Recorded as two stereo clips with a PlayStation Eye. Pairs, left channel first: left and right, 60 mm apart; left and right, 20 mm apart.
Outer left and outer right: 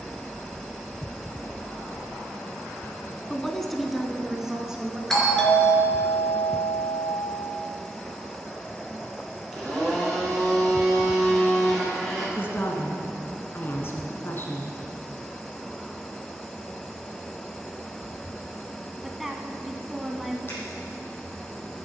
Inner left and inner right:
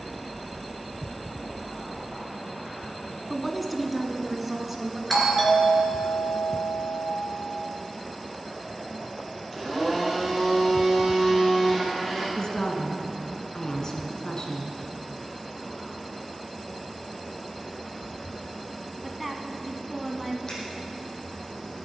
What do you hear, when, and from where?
3.3 s a woman speaking: 10° left (ahead or behind), 1.2 m; by 5.0 s 10° right (ahead or behind), 1.9 m
5.1 s a doorbell: 10° left (ahead or behind), 3.5 m
9.5 s a blender: 5° left (ahead or behind), 5 m
12.3 s a woman speaking: 35° left (ahead or behind), 1.9 m
19.0 s a woman speaking: 5° right (ahead or behind), 1.1 m
20.5 s a finger snap: 30° left (ahead or behind), 5.5 m